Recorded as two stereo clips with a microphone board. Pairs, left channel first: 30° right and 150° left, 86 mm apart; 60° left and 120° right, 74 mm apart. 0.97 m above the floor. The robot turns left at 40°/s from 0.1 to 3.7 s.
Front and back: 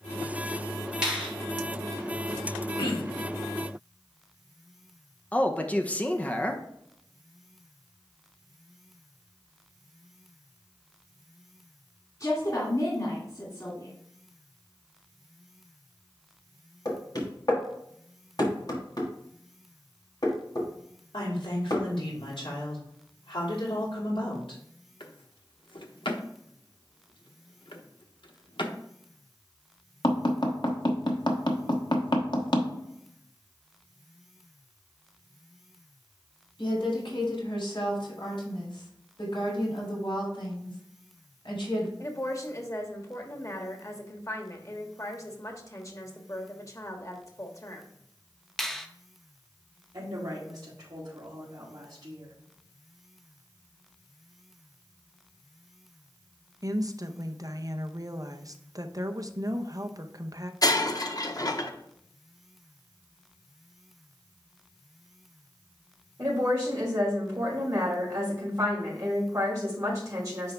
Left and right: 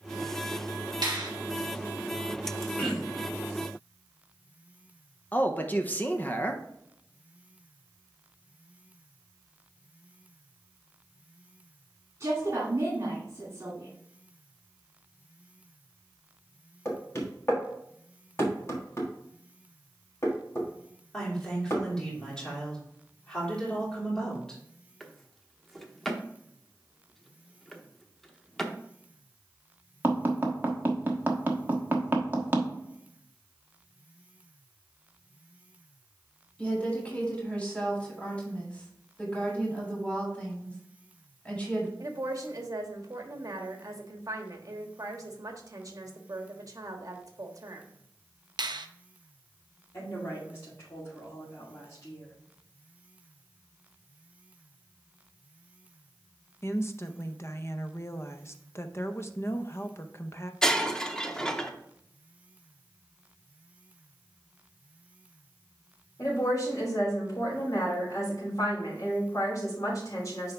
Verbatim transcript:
Oh, but you've seen her. Just about midnight, said Sylvia. I am thankful indeed, my child. How did it all come about? She had dedicated herself to Artemis, the guardian of the wild things, and she had... An abortion is as important a matter as a confinement and requires as much attention as the birth of a child at its full term. Edna Wright must have told her all about last year. Instantly, Diana realized that there was no help or compassion. An abortion is as important a matter as a confinement and requires as much attention as the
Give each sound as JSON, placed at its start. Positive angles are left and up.
{"t": 1.0, "sound": "a finger snap", "azimuth_deg": -130, "distance_m": 3.0}
{"t": 2.8, "sound": "throat clearing", "azimuth_deg": -15, "distance_m": 1.5}
{"t": 5.3, "sound": "a man speaking", "azimuth_deg": 20, "distance_m": 0.8}
{"t": 12.2, "sound": "a woman speaking", "azimuth_deg": -75, "distance_m": 2.5}
{"t": 16.9, "sound": "knocking", "azimuth_deg": 10, "distance_m": 1.4}
{"t": 21.1, "sound": "a woman speaking", "azimuth_deg": -20, "distance_m": 3.0}
{"t": 25.0, "sound": "a drawer", "azimuth_deg": -25, "distance_m": 0.8}
{"t": 30.0, "sound": "tapping", "azimuth_deg": -55, "distance_m": 1.2}
{"t": 36.6, "sound": "a woman speaking", "azimuth_deg": -15, "distance_m": 3.0}
{"t": 42.0, "sound": "a woman speaking", "azimuth_deg": -80, "distance_m": 1.3}
{"t": 48.6, "sound": "a finger snap", "azimuth_deg": -115, "distance_m": 0.6}
{"t": 49.9, "sound": "a woman speaking", "azimuth_deg": 110, "distance_m": 2.5}
{"t": 56.6, "sound": "a woman speaking", "azimuth_deg": 110, "distance_m": 0.7}
{"t": 60.6, "sound": "breaking glass", "azimuth_deg": -15, "distance_m": 0.6}
{"t": 66.2, "sound": "a woman speaking", "azimuth_deg": 100, "distance_m": 3.5}